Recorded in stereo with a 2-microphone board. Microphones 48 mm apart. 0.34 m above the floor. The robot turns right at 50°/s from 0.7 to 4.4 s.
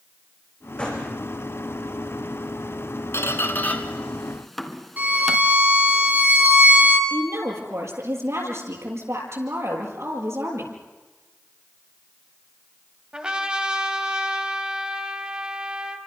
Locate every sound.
0.8 s a gunshot: 20° left (ahead or behind), 5.5 m; by 1.1 s 35° left (ahead or behind), 5.5 m
3.1 s a squeak: 65° left (ahead or behind), 1.7 m; by 5.4 s 5° left (ahead or behind), 1.7 m
5.0 s a violin: 40° right (ahead or behind), 3.5 m
7.1 s a woman speaking: 75° right (ahead or behind), 7.5 m
13.1 s a trumpet: 20° right (ahead or behind), 2.0 m